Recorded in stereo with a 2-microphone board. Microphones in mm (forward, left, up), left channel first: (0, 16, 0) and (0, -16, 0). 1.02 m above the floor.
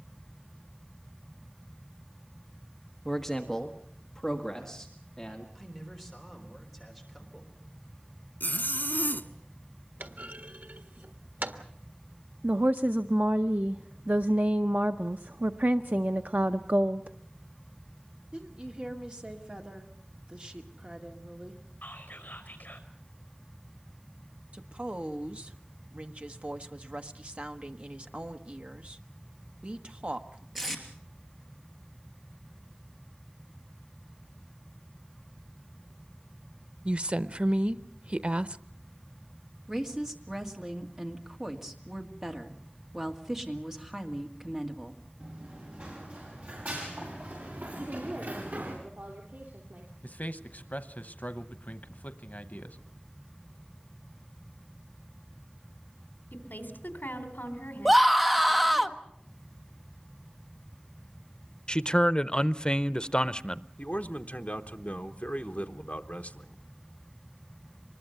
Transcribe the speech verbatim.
For example, progress and I never saw a more attached couple. The horses of Marley, those neighing marbles, were prancing in a cloud of gold. Didn't you hear me say feather? The sheep cried angrily. Suppose, Wrench's voice was rusty sounding in his own ears, we talk. You sent for me? He asked. Races, wrestling, and quoits were better, while fishing was highly commendable. His face expressed his struggle between conflicting ideas. He placed the crown upon her head. She turned in unfeigned astonishment. The oarsman turned out to know very little about wrestling.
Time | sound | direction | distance
3.0 | a man speaking | 10° left (ahead or behind) | 1.2 m
5.5 | a man speaking | centre (ahead or behind) | 3.5 m
8.4 | a zipper | 80° left | 1.2 m
10.0 | a clunk | 80° right | 1.6 m
12.4 | a woman speaking | 60° right (ahead or behind) | 0.7 m
18.3 | a woman speaking | 30° right (ahead or behind) | 2 m
21.8 | whispering | 55° left (ahead or behind) | 5 m
24.5 | a woman speaking | 40° right (ahead or behind) | 1.2 m
30.6 | tape being pulled | 5° right (ahead or behind) | 3 m
36.9 | a woman speaking | 40° right (ahead or behind) | 0.7 m
39.7 | a woman speaking | 15° right (ahead or behind) | 2 m
45.2 | running footsteps | 45° right (ahead or behind) | 8.5 m
47.8 | a woman speaking | 60° right (ahead or behind) | 3 m
50.0 | a man speaking | 50° left (ahead or behind) | 0.8 m
56.3 | a woman speaking | 75° left (ahead or behind) | 3 m
57.9 | a scream | 5° right (ahead or behind) | 1.0 m
61.7 | a man speaking | 25° left (ahead or behind) | 0.5 m
63.8 | a man speaking | 45° left (ahead or behind) | 1.1 m